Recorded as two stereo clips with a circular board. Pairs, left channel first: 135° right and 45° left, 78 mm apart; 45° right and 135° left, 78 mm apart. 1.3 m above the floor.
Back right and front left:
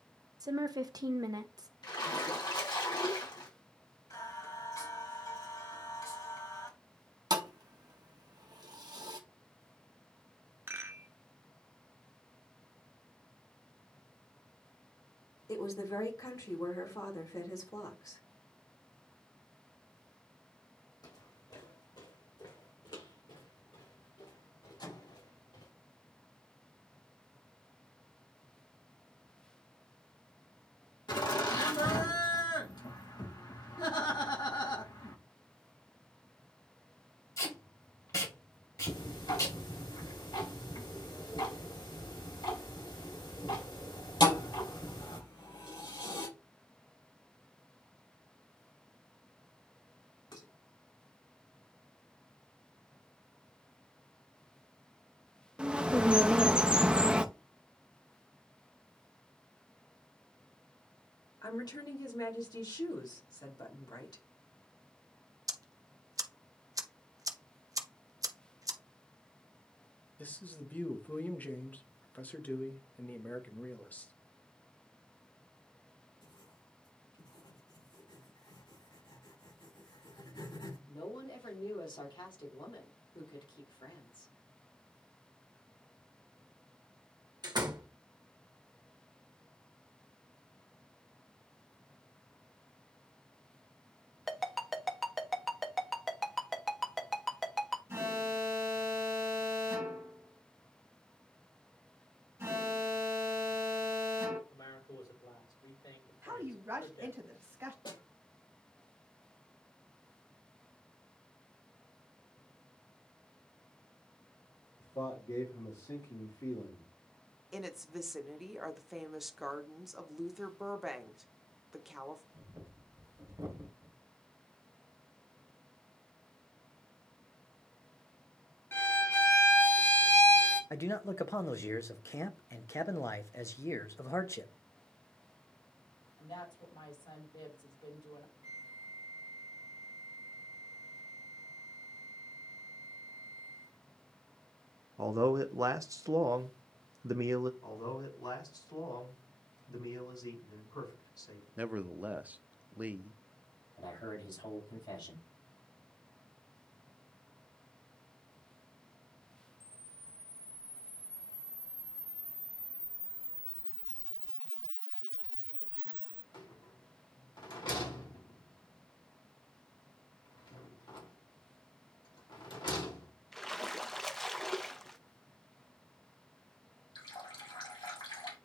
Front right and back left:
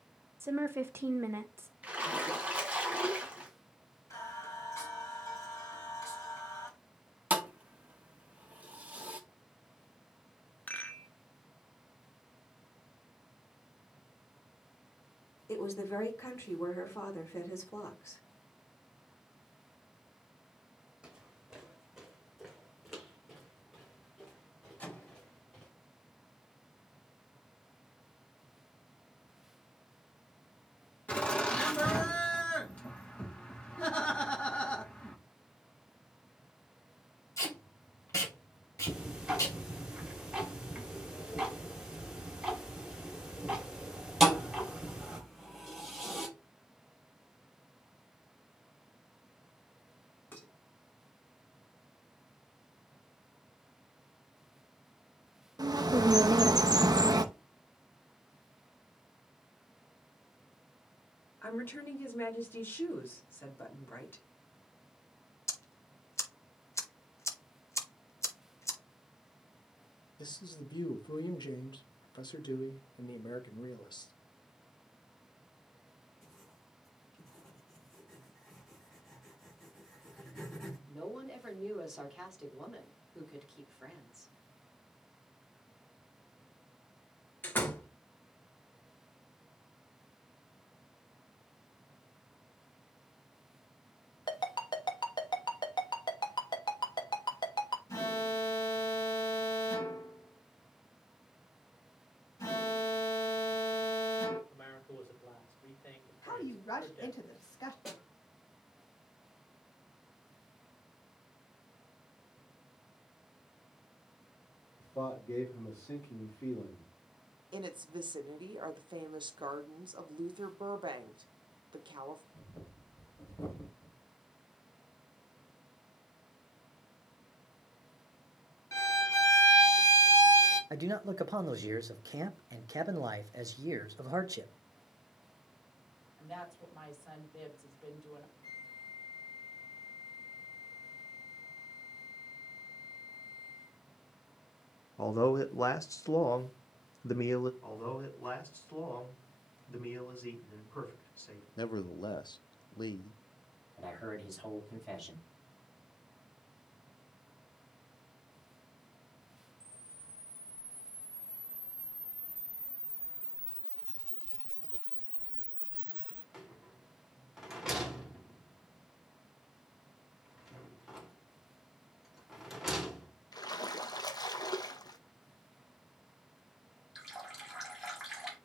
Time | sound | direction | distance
0.4 | a woman speaking | 75° left | 0.9 m
1.8 | a splash | 155° right | 3 m
4.1 | singing | 95° right | 3 m
7.3 | a thud | 65° left | 1.3 m
10.7 | a rattle | 10° left | 0.8 m
15.5 | a woman speaking | 100° right | 3 m
21.0 | footsteps | 150° right | 3 m
24.8 | a microwave | 115° right | 6 m
31.1 | laughter | 115° right | 3 m
37.4 | tape being pulled | 90° right | 3 m
38.9 | ticking | 145° right | 3 m
44.2 | a thud | 135° right | 4.5 m
50.3 | dishes clattering | 110° right | 4 m
55.6 | a bird | 120° left | 0.7 m
61.4 | a woman speaking | 110° right | 2.5 m
65.5 | ticking | 5° left | 1.0 m
70.2 | a man speaking | 65° right | 1.3 m
76.2 | writing | 130° right | 6 m
80.9 | a woman speaking | 140° right | 3 m
87.4 | a door slam | 20° left | 1.8 m
94.3 | a ringtone | 45° right | 1.2 m
97.9 | an alarm | 5° right | 2.5 m
104.5 | a man speaking | 110° right | 4 m
106.2 | a woman speaking | 10° right | 2.5 m
107.8 | a snare drum | 135° right | 4.5 m
114.8 | a man speaking | 105° right | 3 m
117.5 | a woman speaking | 130° left | 1.0 m
122.3 | breathing | 5° left | 2.5 m
128.7 | a violin | 80° right | 1.6 m
130.7 | a man speaking | 175° left | 0.8 m
136.2 | a woman speaking | 140° right | 4 m
138.4 | a flute | 5° right | 1.7 m
145.0 | a man speaking | straight ahead | 0.5 m
147.6 | a man speaking | 115° right | 6 m
151.6 | a man speaking | 25° right | 0.5 m
153.8 | a man speaking | 135° right | 6 m
159.6 | a camera shutter | straight ahead | 1.6 m
166.3 | a rattle | 140° right | 2.5 m
173.3 | a splash | 50° right | 0.6 m
176.9 | a running tap | 140° right | 2.5 m